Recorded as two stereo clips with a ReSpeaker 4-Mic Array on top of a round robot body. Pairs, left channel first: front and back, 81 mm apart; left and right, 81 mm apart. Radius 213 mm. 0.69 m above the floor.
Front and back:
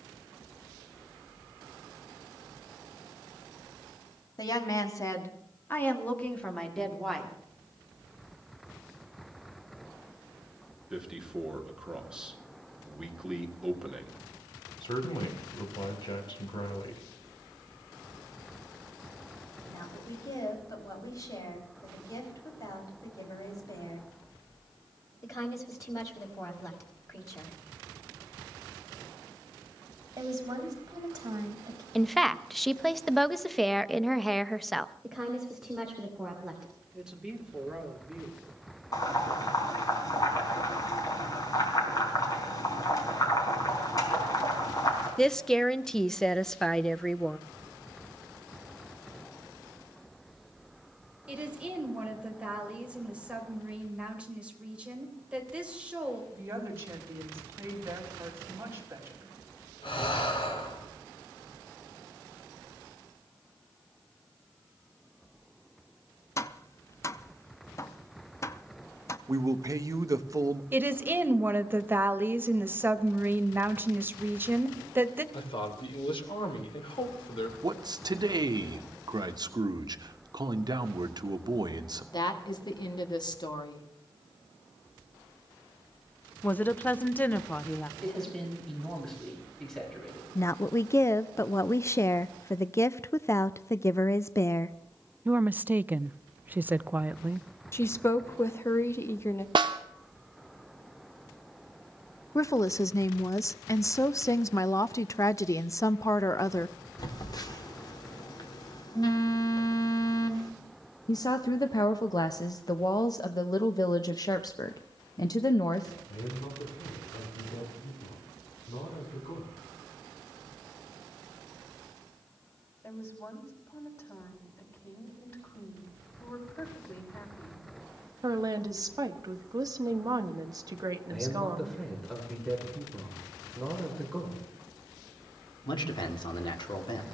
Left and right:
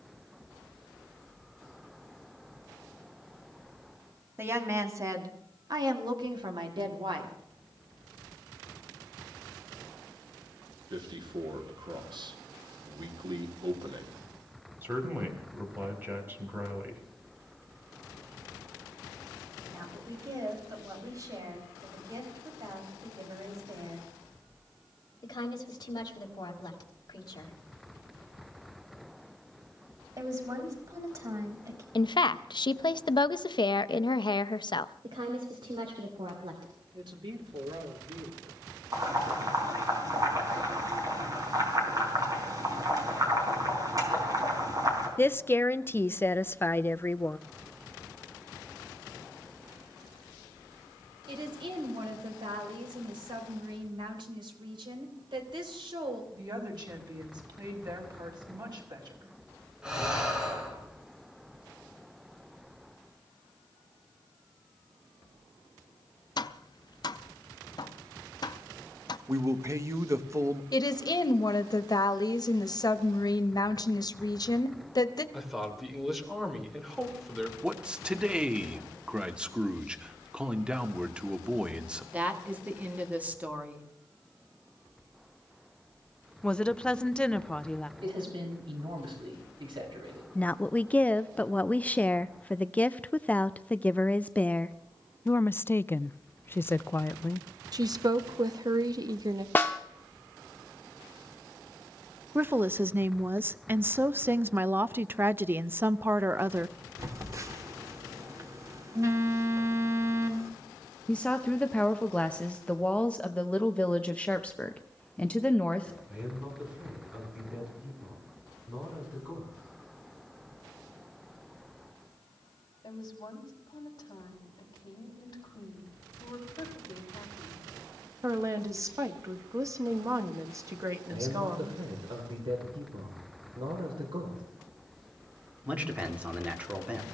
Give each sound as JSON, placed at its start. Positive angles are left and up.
{"t": 4.4, "sound": "a woman speaking", "azimuth_deg": -30, "distance_m": 2.5}
{"t": 10.9, "sound": "a man speaking", "azimuth_deg": -100, "distance_m": 3.0}
{"t": 14.8, "sound": "a man speaking", "azimuth_deg": -25, "distance_m": 4.0}
{"t": 19.7, "sound": "a woman speaking", "azimuth_deg": -45, "distance_m": 6.0}
{"t": 25.2, "sound": "a woman speaking", "azimuth_deg": 55, "distance_m": 3.5}
{"t": 30.2, "sound": "a woman speaking", "azimuth_deg": -130, "distance_m": 5.0}
{"t": 31.9, "sound": "a woman speaking", "azimuth_deg": 90, "distance_m": 0.9}
{"t": 35.0, "sound": "a woman speaking", "azimuth_deg": -95, "distance_m": 3.0}
{"t": 36.9, "sound": "a man speaking", "azimuth_deg": -100, "distance_m": 3.5}
{"t": 38.9, "sound": "boiling", "azimuth_deg": -45, "distance_m": 4.5}
{"t": 45.2, "sound": "a woman speaking", "azimuth_deg": 80, "distance_m": 0.8}
{"t": 51.3, "sound": "a woman speaking", "azimuth_deg": -105, "distance_m": 4.0}
{"t": 56.3, "sound": "a woman speaking", "azimuth_deg": -120, "distance_m": 5.5}
{"t": 59.8, "sound": "breathing", "azimuth_deg": -10, "distance_m": 4.0}
{"t": 66.4, "sound": "tapping", "azimuth_deg": 55, "distance_m": 0.6}
{"t": 69.3, "sound": "a man speaking", "azimuth_deg": -135, "distance_m": 1.3}
{"t": 70.7, "sound": "a woman speaking", "azimuth_deg": 120, "distance_m": 1.3}
{"t": 75.3, "sound": "a man speaking", "azimuth_deg": 0, "distance_m": 3.0}
{"t": 77.6, "sound": "a man speaking", "azimuth_deg": -165, "distance_m": 1.5}
{"t": 82.1, "sound": "a woman speaking", "azimuth_deg": -20, "distance_m": 2.5}
{"t": 86.4, "sound": "a woman speaking", "azimuth_deg": 30, "distance_m": 1.0}
{"t": 88.0, "sound": "a man speaking", "azimuth_deg": -85, "distance_m": 6.5}
{"t": 90.3, "sound": "a woman speaking", "azimuth_deg": 30, "distance_m": 0.7}
{"t": 95.2, "sound": "a woman speaking", "azimuth_deg": 130, "distance_m": 0.6}
{"t": 97.7, "sound": "a woman speaking", "azimuth_deg": -55, "distance_m": 1.1}
{"t": 99.5, "sound": "a snare drum", "azimuth_deg": 160, "distance_m": 0.5}
{"t": 102.3, "sound": "a woman speaking", "azimuth_deg": -35, "distance_m": 0.7}
{"t": 107.0, "sound": "a phone buzzing", "azimuth_deg": -40, "distance_m": 1.9}
{"t": 111.1, "sound": "a woman speaking", "azimuth_deg": 20, "distance_m": 1.0}
{"t": 116.1, "sound": "a man speaking", "azimuth_deg": -15, "distance_m": 9.5}
{"t": 122.8, "sound": "a woman speaking", "azimuth_deg": 55, "distance_m": 6.0}
{"t": 128.2, "sound": "a woman speaking", "azimuth_deg": -135, "distance_m": 1.6}
{"t": 131.1, "sound": "a man speaking", "azimuth_deg": -85, "distance_m": 3.5}
{"t": 135.7, "sound": "a man speaking", "azimuth_deg": -20, "distance_m": 2.5}